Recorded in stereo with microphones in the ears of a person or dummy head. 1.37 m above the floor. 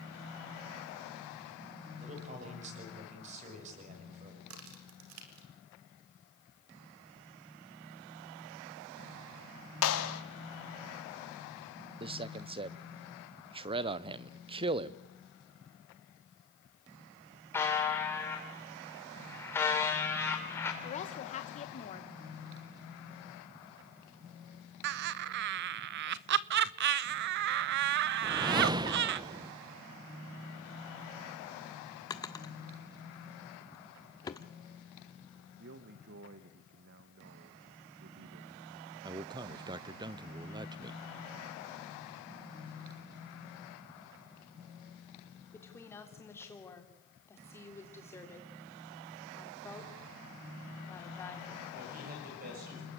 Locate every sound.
2.0 s a man speaking: 35° right (ahead or behind), 7 m
4.5 s a crack: 80° right, 5 m
9.8 s a clap: 80° left, 2.5 m
12.0 s a man speaking: 25° right (ahead or behind), 0.6 m
17.5 s a buzzer: 10° left (ahead or behind), 4 m
20.8 s a woman speaking: 35° left (ahead or behind), 1.4 m
24.8 s laughter: 60° right (ahead or behind), 0.8 m
28.2 s a whoosh: 25° right (ahead or behind), 0.7 m
32.1 s a drawer: 20° left (ahead or behind), 1.4 m
35.6 s a man speaking: 55° right (ahead or behind), 1.2 m
39.0 s a man speaking: 20° right (ahead or behind), 0.5 m
45.5 s a woman speaking: 15° left (ahead or behind), 3 m
51.7 s a man speaking: 50° right (ahead or behind), 7.5 m